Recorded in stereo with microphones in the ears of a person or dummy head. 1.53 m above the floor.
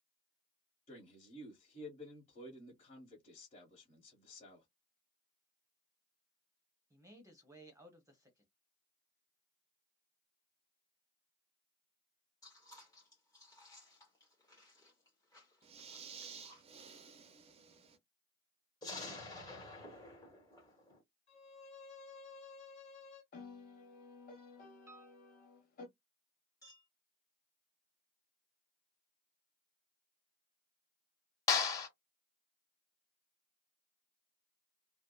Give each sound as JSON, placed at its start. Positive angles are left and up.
{"t": 0.9, "sound": "a man speaking", "side_deg": 35, "distance_m": 1.5}
{"t": 6.9, "sound": "a man speaking", "side_deg": -20, "distance_m": 0.9}
{"t": 12.4, "sound": "chewing", "side_deg": 15, "distance_m": 1.2}
{"t": 15.6, "sound": "breathing", "side_deg": -30, "distance_m": 0.5}
{"t": 18.8, "sound": "an explosion", "side_deg": 15, "distance_m": 1.4}
{"t": 21.3, "sound": "a violin", "side_deg": 30, "distance_m": 0.8}
{"t": 23.3, "sound": "a piano", "side_deg": 55, "distance_m": 0.9}
{"t": 24.9, "sound": "a piano", "side_deg": -10, "distance_m": 0.6}
{"t": 26.6, "sound": "a clink", "side_deg": 20, "distance_m": 1.5}
{"t": 31.5, "sound": "a clap", "side_deg": 25, "distance_m": 0.9}